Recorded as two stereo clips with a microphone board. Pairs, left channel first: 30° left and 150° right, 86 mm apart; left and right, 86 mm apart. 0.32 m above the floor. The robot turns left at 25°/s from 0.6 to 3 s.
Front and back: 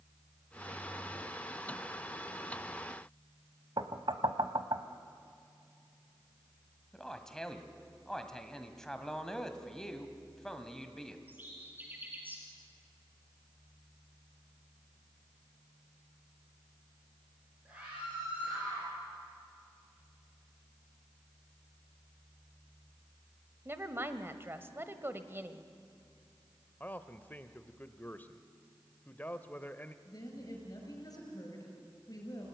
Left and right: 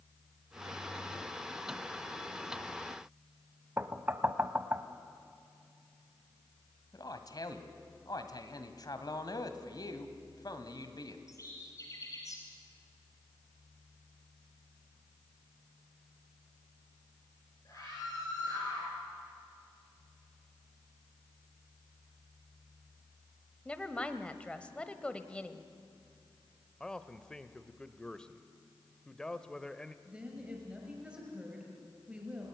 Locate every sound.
3.8 s knocking: 155° right, 1.1 m
6.9 s a man speaking: 110° left, 1.8 m
11.3 s a bird: 140° left, 4 m
17.6 s a scream: 135° left, 8 m
23.6 s a woman speaking: 160° left, 1.2 m
26.8 s a man speaking: 25° left, 0.9 m
30.1 s a woman speaking: 10° right, 6 m